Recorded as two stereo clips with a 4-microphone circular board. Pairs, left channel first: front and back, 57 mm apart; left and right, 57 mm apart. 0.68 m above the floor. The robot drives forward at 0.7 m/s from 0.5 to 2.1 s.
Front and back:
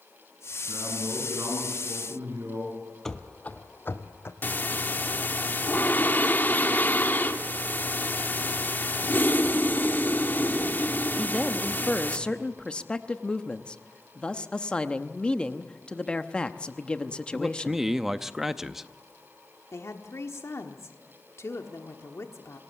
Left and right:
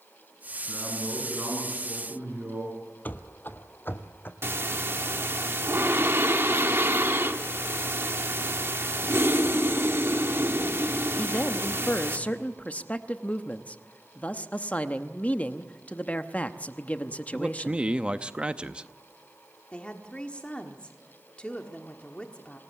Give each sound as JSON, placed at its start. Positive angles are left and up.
{"t": 0.6, "sound": "a man speaking", "azimuth_deg": -150, "distance_m": 6.0}
{"t": 3.0, "sound": "running footsteps", "azimuth_deg": 80, "distance_m": 0.7}
{"t": 4.4, "sound": "breathing", "azimuth_deg": -50, "distance_m": 1.3}
{"t": 11.2, "sound": "a man speaking", "azimuth_deg": 50, "distance_m": 0.8}
{"t": 17.3, "sound": "a man speaking", "azimuth_deg": -105, "distance_m": 0.6}
{"t": 19.7, "sound": "a woman speaking", "azimuth_deg": 20, "distance_m": 1.3}